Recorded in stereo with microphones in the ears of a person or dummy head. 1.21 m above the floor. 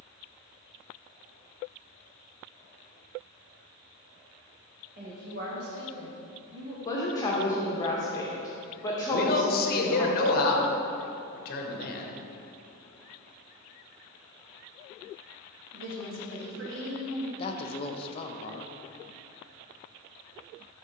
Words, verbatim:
Pleasure travels in the grass state, but We trouble don't see it here no how, returned the man. Visual sympathy for eating. That is a little strong, Robert.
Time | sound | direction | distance
5.0 | a woman speaking | 45° right (ahead or behind) | 1.1 m
6.8 | a woman speaking | 20° left (ahead or behind) | 0.8 m
9.1 | a man speaking | 50° left (ahead or behind) | 1.0 m
15.7 | a woman speaking | 75° right (ahead or behind) | 1.8 m
17.4 | a man speaking | 30° left (ahead or behind) | 0.7 m